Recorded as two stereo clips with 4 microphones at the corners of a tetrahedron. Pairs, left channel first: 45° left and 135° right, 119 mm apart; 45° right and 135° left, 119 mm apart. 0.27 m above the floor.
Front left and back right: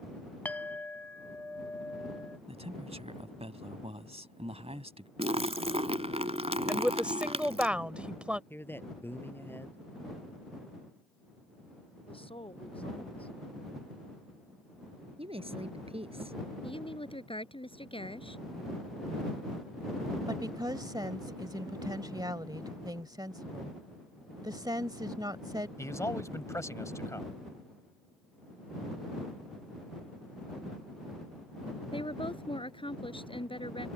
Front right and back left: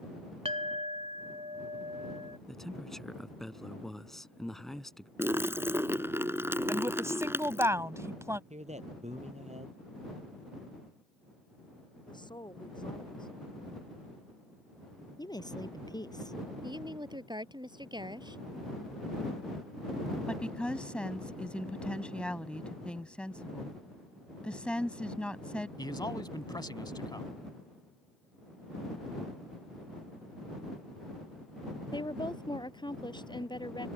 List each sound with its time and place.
0.5 s a clink: 120° left
2.5 s a man speaking: 130° right
5.2 s a splash: 155° right
6.7 s a woman speaking: 155° left
8.5 s a man speaking: 115° left
12.1 s a woman speaking: 5° left
15.2 s a woman speaking: 100° right
16.6 s a woman speaking: 85° left
20.3 s a woman speaking: 120° right
25.8 s a man speaking: 10° right
31.9 s a woman speaking: 5° left